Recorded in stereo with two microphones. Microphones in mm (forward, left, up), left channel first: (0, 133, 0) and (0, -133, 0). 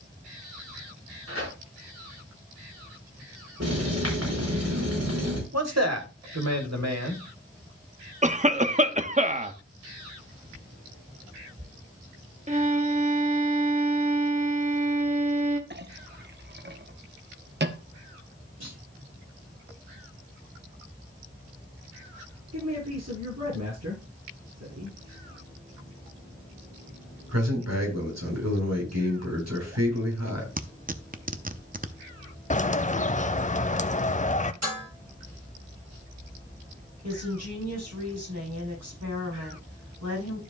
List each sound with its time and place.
1.3 s tearing paper: 55° right (ahead or behind), 3.5 m
3.6 s writing: 70° right (ahead or behind), 5 m
5.5 s a man speaking: 75° right (ahead or behind), 2.5 m
8.2 s a cough: 25° right (ahead or behind), 0.8 m
12.5 s a violin: 25° right (ahead or behind), 1.4 m
15.7 s a clink: 40° right (ahead or behind), 0.8 m
18.6 s a clunk: 85° right, 7 m
22.5 s a man speaking: 80° right, 8.5 m
27.3 s a man speaking: 75° right (ahead or behind), 4 m
30.6 s tearing paper: 30° right (ahead or behind), 0.6 m
32.5 s a bird: 30° left (ahead or behind), 0.5 m
34.6 s dishes clattering: 85° right, 8.5 m
37.0 s a woman speaking: 80° right, 6 m